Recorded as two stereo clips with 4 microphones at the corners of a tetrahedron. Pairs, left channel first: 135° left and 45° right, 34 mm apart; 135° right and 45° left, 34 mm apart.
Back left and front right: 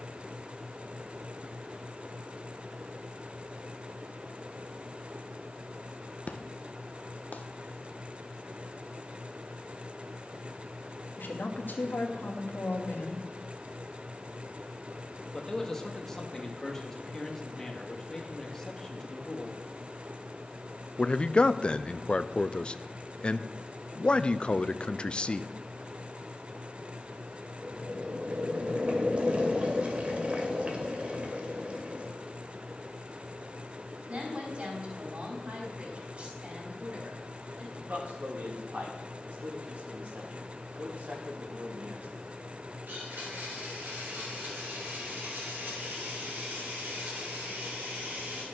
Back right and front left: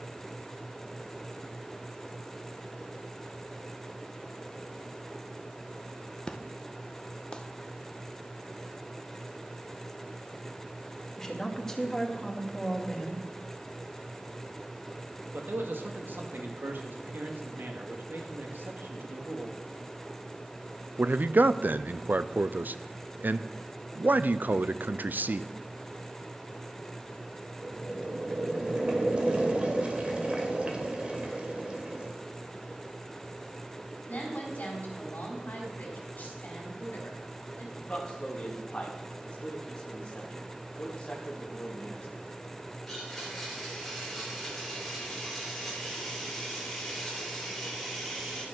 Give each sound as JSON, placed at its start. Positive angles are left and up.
{"t": 6.3, "sound": "an explosion", "azimuth_deg": 165, "distance_m": 0.8}
{"t": 11.2, "sound": "a woman speaking", "azimuth_deg": 150, "distance_m": 2.5}
{"t": 15.3, "sound": "a man speaking", "azimuth_deg": 55, "distance_m": 1.9}
{"t": 21.0, "sound": "a man speaking", "azimuth_deg": 75, "distance_m": 0.5}
{"t": 27.6, "sound": "boiling", "azimuth_deg": -5, "distance_m": 2.0}
{"t": 34.1, "sound": "a woman speaking", "azimuth_deg": -95, "distance_m": 4.5}
{"t": 37.8, "sound": "a man speaking", "azimuth_deg": -75, "distance_m": 3.0}
{"t": 42.9, "sound": "a blender", "azimuth_deg": -50, "distance_m": 4.0}